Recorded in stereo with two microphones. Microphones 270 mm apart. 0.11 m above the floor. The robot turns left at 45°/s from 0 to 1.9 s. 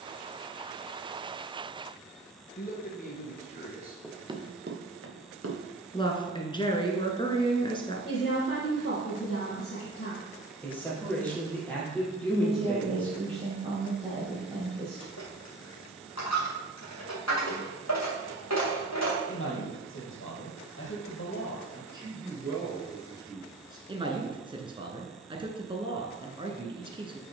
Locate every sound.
2.6 s a man speaking: 35° left (ahead or behind), 1.5 m
4.0 s running footsteps: centre (ahead or behind), 1.2 m; by 5.8 s 70° right (ahead or behind), 2.5 m
5.9 s a woman speaking: 20° left (ahead or behind), 1.1 m
8.1 s a woman speaking: 50° left (ahead or behind), 2.5 m
10.6 s a man speaking: 5° left (ahead or behind), 3 m
12.3 s a woman speaking: 20° right (ahead or behind), 3.5 m
15.2 s a dropped coin: 75° left (ahead or behind), 3 m
19.3 s a man speaking: 50° left (ahead or behind), 3 m
21.9 s a man speaking: 15° right (ahead or behind), 1.6 m
23.9 s a man speaking: 20° right (ahead or behind), 1.1 m